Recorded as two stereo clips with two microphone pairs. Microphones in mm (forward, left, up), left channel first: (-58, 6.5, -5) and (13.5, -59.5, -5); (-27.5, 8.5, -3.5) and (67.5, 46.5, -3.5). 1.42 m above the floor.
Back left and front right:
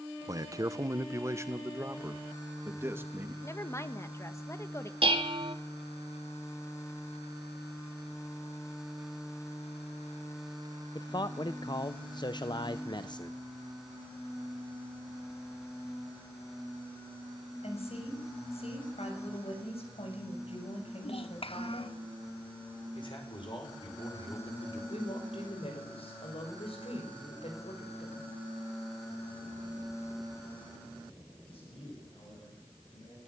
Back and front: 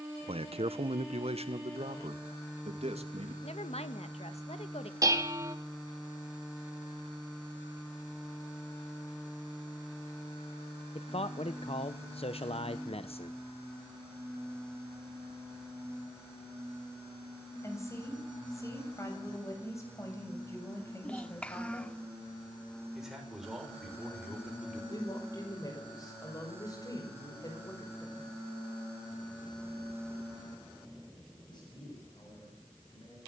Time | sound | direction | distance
0.3 | a man speaking | 10° left | 0.9 m
3.4 | a woman speaking | 160° right | 1.6 m
5.0 | dishes clattering | 30° right | 1.5 m
10.9 | a man speaking | straight behind | 0.7 m
17.6 | a woman speaking | 140° left | 6.5 m
21.0 | a child speaking | 120° left | 1.2 m
22.9 | a man speaking | 110° left | 6.5 m
24.9 | a woman speaking | 150° left | 6.5 m
31.5 | a man speaking | 155° left | 9.5 m